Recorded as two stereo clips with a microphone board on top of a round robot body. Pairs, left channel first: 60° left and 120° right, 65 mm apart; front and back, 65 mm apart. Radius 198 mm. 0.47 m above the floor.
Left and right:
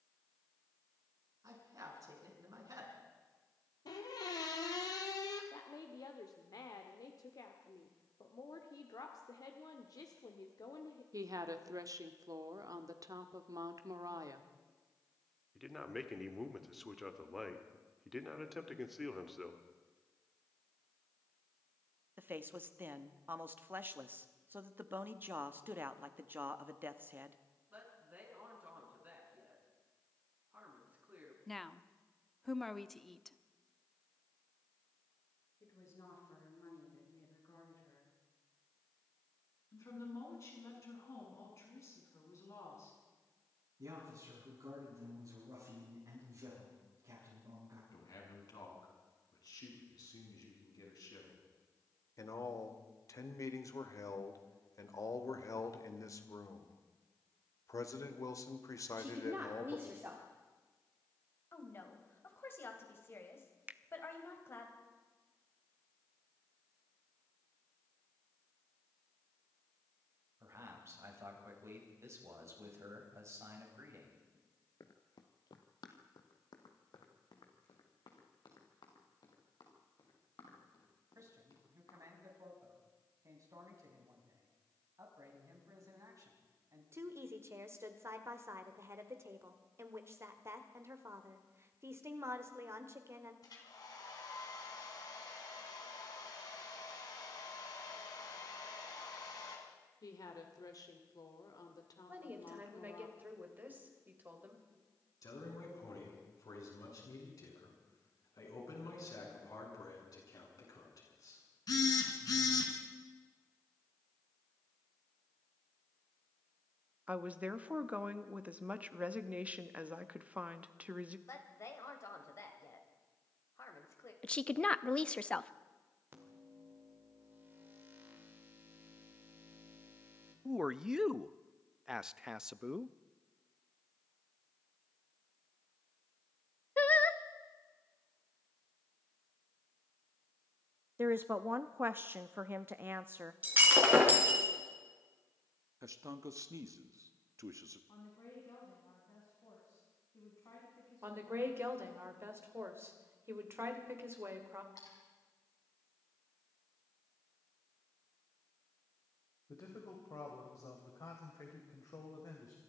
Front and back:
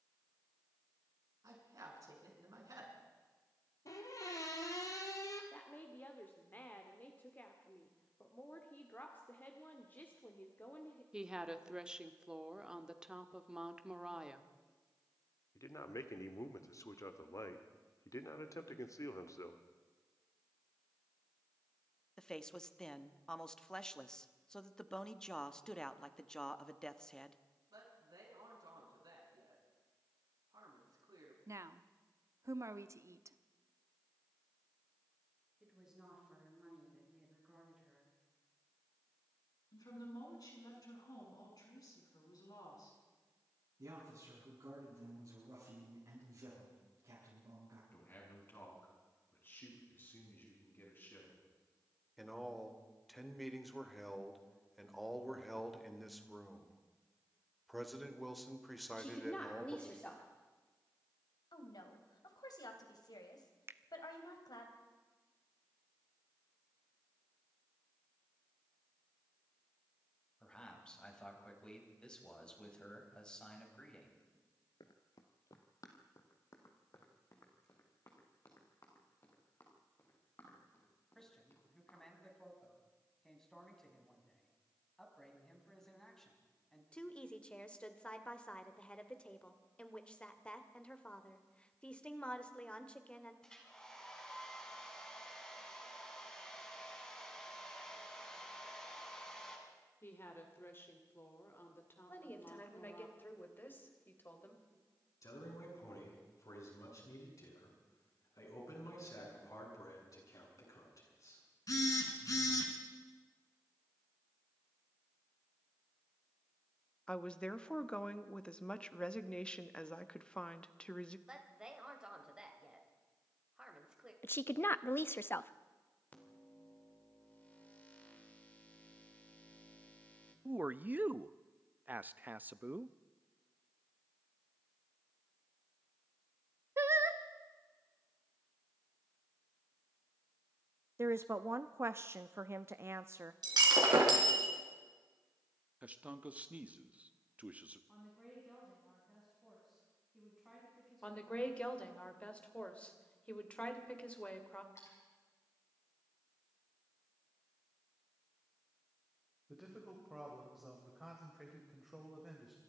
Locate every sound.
1.4 s a man speaking: 150° right, 6.5 m
3.9 s a squeak: 40° left, 1.6 m
5.5 s a woman speaking: 60° left, 1.9 m
11.1 s a woman speaking: 105° right, 1.8 m
15.6 s a man speaking: 30° right, 1.8 m
22.2 s a man speaking: 75° right, 1.4 m
27.7 s a woman speaking: 175° left, 8 m
31.5 s a woman speaking: 145° left, 1.1 m
35.6 s a woman speaking: 95° left, 9 m
39.7 s a woman speaking: 20° left, 7 m
43.8 s a man speaking: 145° right, 7 m
47.9 s a man speaking: 55° left, 7 m
52.2 s a man speaking: 90° left, 2.5 m
58.9 s a woman speaking: 70° right, 2.5 m
61.5 s a woman speaking: 5° left, 3.5 m
63.7 s a finger snap: 170° right, 1.1 m
70.4 s a man speaking: 75° right, 5 m
74.8 s running footsteps: 20° left, 0.6 m; by 82.0 s 50° left, 7.5 m
81.2 s a man speaking: 85° right, 5 m
86.9 s a woman speaking: 75° right, 2 m
93.4 s a hair dryer: 80° left, 4 m
100.0 s a woman speaking: 50° left, 2.5 m
102.1 s a woman speaking: 60° right, 3 m
105.2 s a man speaking: 35° left, 7.5 m
111.7 s a phone buzzing: 35° left, 3 m
117.1 s a woman speaking: 65° right, 1.4 m
121.3 s a woman speaking: 100° left, 3 m
124.2 s a woman speaking: straight ahead, 0.9 m
126.1 s a microwave: 65° right, 2.5 m
130.4 s a man speaking: 175° left, 0.7 m
136.8 s singing: 125° left, 0.5 m
141.0 s a woman speaking: 155° right, 0.8 m
143.4 s breaking glass: straight behind, 4 m
145.8 s a man speaking: 120° right, 1.2 m
147.9 s a woman speaking: 90° left, 5.5 m
151.0 s a woman speaking: 70° right, 2.5 m
154.8 s a splash: 40° left, 6 m
159.5 s a man speaking: 95° left, 3 m